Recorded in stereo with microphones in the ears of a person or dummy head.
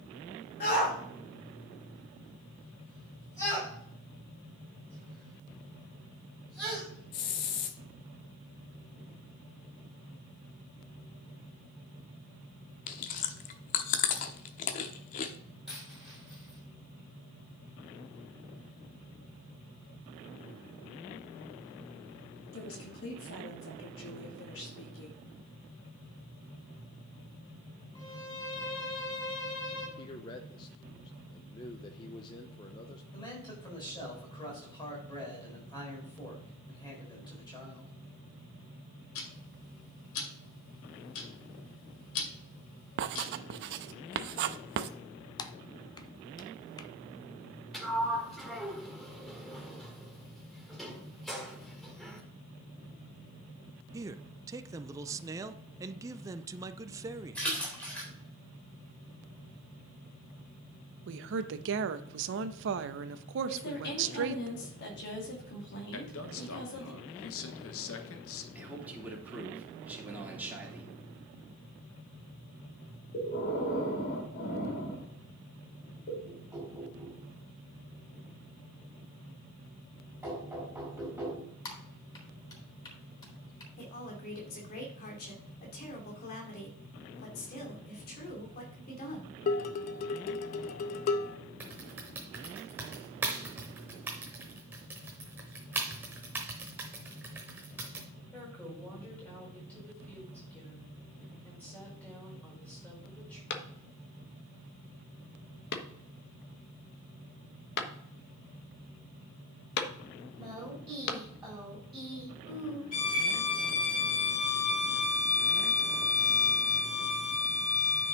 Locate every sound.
0.6 s a shout: 40° left (ahead or behind), 3.5 m; by 6.8 s centre (ahead or behind), 5.5 m
7.1 s a hiss: 55° left (ahead or behind), 1.3 m
12.9 s chewing: 45° left (ahead or behind), 0.9 m
15.7 s a dropped coin: 5° right (ahead or behind), 5.5 m
22.5 s a woman speaking: 60° left (ahead or behind), 2.5 m
27.9 s a violin: 25° left (ahead or behind), 3 m
30.0 s a man speaking: 25° left (ahead or behind), 0.7 m
33.1 s a man speaking: 20° left (ahead or behind), 4 m
39.1 s ticking: 75° left (ahead or behind), 2.5 m
43.0 s writing: 60° right (ahead or behind), 0.6 m
45.4 s typing on a keyboard: 15° left (ahead or behind), 0.7 m
47.7 s a sliding door: centre (ahead or behind), 1.8 m
53.9 s a man speaking: 20° right (ahead or behind), 0.5 m
57.4 s a splash: 5° left (ahead or behind), 3.5 m
61.1 s a woman speaking: 65° right (ahead or behind), 0.8 m
63.5 s a woman speaking: 55° left (ahead or behind), 2.5 m
65.9 s a man speaking: 70° left (ahead or behind), 1.2 m
68.5 s a man speaking: 10° right (ahead or behind), 2.5 m
73.1 s breathing: 50° left (ahead or behind), 2.5 m
76.2 s knocking: 10° right (ahead or behind), 4.5 m
81.7 s typing on a keyboard: 20° left (ahead or behind), 3.5 m
83.8 s a woman speaking: 45° left (ahead or behind), 2.5 m
89.5 s dishes clattering: 40° left (ahead or behind), 0.5 m
91.6 s typing on a keyboard: 5° right (ahead or behind), 1.0 m
98.3 s a woman speaking: 10° left (ahead or behind), 4.5 m
103.5 s a clap: 60° left (ahead or behind), 1.2 m
110.4 s a woman speaking: 15° right (ahead or behind), 3.5 m
112.9 s a violin: 40° left (ahead or behind), 3.5 m